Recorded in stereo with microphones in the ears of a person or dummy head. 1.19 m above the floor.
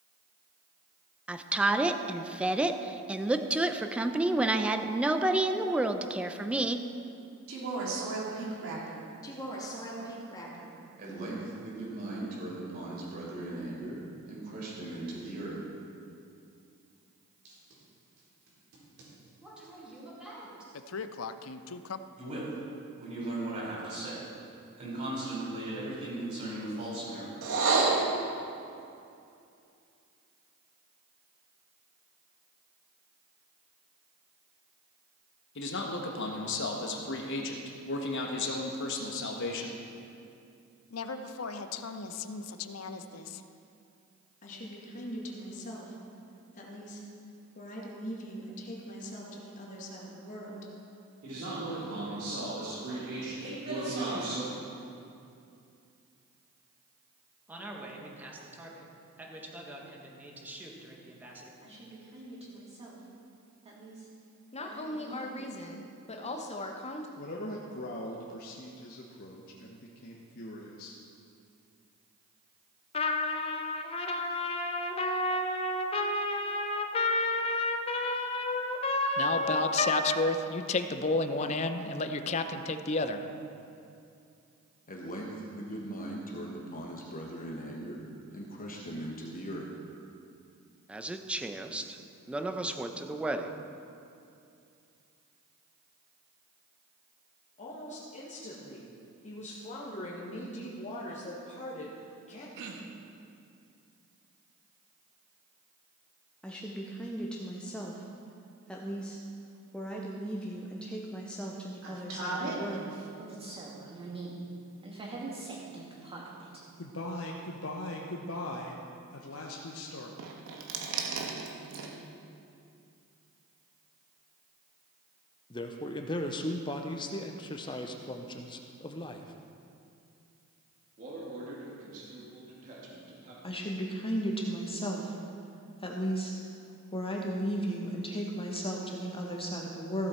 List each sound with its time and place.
1.3 s a woman speaking: 5° right (ahead or behind), 0.6 m
7.5 s a woman speaking: 80° right, 2.5 m
9.2 s a woman speaking: 20° left (ahead or behind), 2.5 m
11.0 s a man speaking: 50° right (ahead or behind), 4.5 m
17.4 s tape being pulled: 70° right (ahead or behind), 4 m
19.4 s a woman speaking: 5° right (ahead or behind), 4.5 m
20.7 s a man speaking: 80° left, 0.6 m
22.2 s a man speaking: 40° right (ahead or behind), 4.5 m
27.4 s a whoosh: 75° right (ahead or behind), 1.8 m
35.5 s a man speaking: 65° left (ahead or behind), 1.3 m
40.9 s a woman speaking: 85° left, 0.6 m
44.4 s a woman speaking: 45° left (ahead or behind), 2.0 m
51.2 s a man speaking: 75° right (ahead or behind), 4 m
53.4 s a man speaking: 60° right (ahead or behind), 4.5 m
57.5 s a man speaking: 5° right (ahead or behind), 1.6 m
61.6 s a woman speaking: 35° right (ahead or behind), 2.5 m
64.5 s a woman speaking: 35° left (ahead or behind), 0.7 m
67.2 s a man speaking: 55° left (ahead or behind), 1.0 m
72.9 s a trumpet: 30° left (ahead or behind), 0.6 m
79.2 s a man speaking: 40° left (ahead or behind), 0.6 m
84.9 s a man speaking: 45° left (ahead or behind), 1.3 m
90.9 s a man speaking: centre (ahead or behind), 0.6 m
97.6 s a woman speaking: 35° left (ahead or behind), 1.6 m
102.6 s throat clearing: 60° right (ahead or behind), 1.4 m
106.4 s a woman speaking: 10° left (ahead or behind), 0.7 m
111.8 s a woman speaking: 65° right (ahead or behind), 3 m
113.2 s a woman speaking: 30° right (ahead or behind), 2 m
116.8 s a man speaking: 70° left (ahead or behind), 0.9 m
120.2 s dripping: 85° right, 1.3 m
125.5 s a man speaking: 25° left (ahead or behind), 0.6 m
131.0 s a man speaking: 40° right (ahead or behind), 2.5 m
133.4 s a woman speaking: 30° left (ahead or behind), 1.1 m